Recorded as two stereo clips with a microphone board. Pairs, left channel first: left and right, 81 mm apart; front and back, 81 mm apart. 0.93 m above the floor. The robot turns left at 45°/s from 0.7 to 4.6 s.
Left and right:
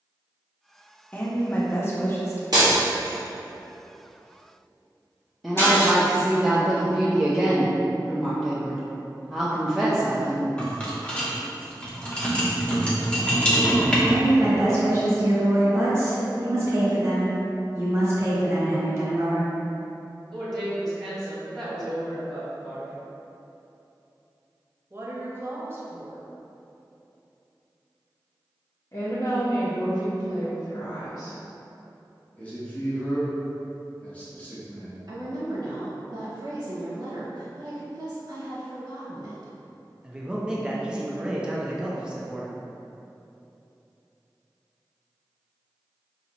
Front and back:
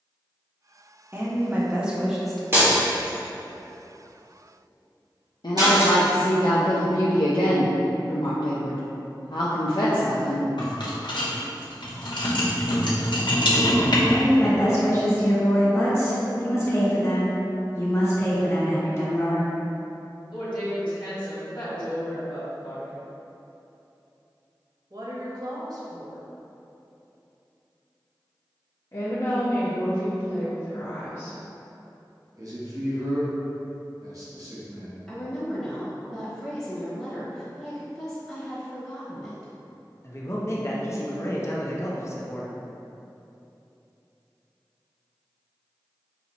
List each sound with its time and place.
1.1 s a woman speaking: 145° left, 0.8 m; by 2.4 s 85° left, 0.8 m
2.5 s breaking glass: 120° right, 1.6 m; by 5.9 s 150° left, 1.6 m
5.4 s a woman speaking: straight ahead, 0.5 m
10.6 s a rattle: 15° left, 0.8 m
14.1 s a woman speaking: 45° right, 1.5 m
20.3 s a woman speaking: 5° left, 1.6 m
24.9 s a woman speaking: 150° right, 0.9 m
28.9 s a woman speaking: 50° left, 0.9 m
32.4 s a man speaking: 155° left, 1.0 m
35.1 s a woman speaking: 70° right, 1.1 m
40.0 s a man speaking: 20° right, 0.7 m